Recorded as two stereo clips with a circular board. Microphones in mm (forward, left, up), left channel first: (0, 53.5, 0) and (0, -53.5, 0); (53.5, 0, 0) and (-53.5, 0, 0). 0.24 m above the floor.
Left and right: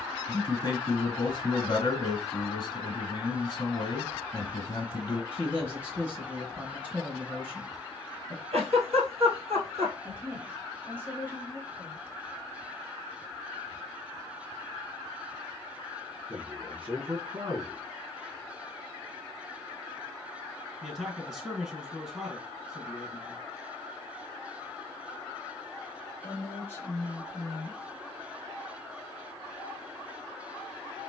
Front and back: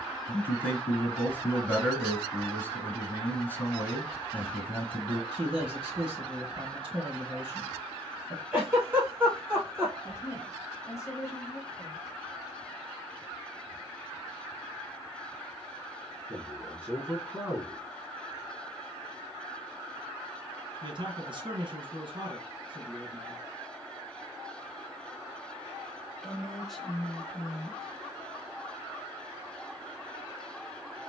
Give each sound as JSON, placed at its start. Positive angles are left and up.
{"t": 0.3, "sound": "a man speaking", "azimuth_deg": 65, "distance_m": 1.3}
{"t": 5.3, "sound": "a man speaking", "azimuth_deg": -160, "distance_m": 2.0}
{"t": 8.5, "sound": "a giggle", "azimuth_deg": -110, "distance_m": 1.8}
{"t": 10.0, "sound": "a woman speaking", "azimuth_deg": -35, "distance_m": 1.2}
{"t": 16.3, "sound": "a man speaking", "azimuth_deg": -110, "distance_m": 2.5}
{"t": 20.8, "sound": "a man speaking", "azimuth_deg": -170, "distance_m": 1.7}
{"t": 26.2, "sound": "a woman speaking", "azimuth_deg": 85, "distance_m": 1.0}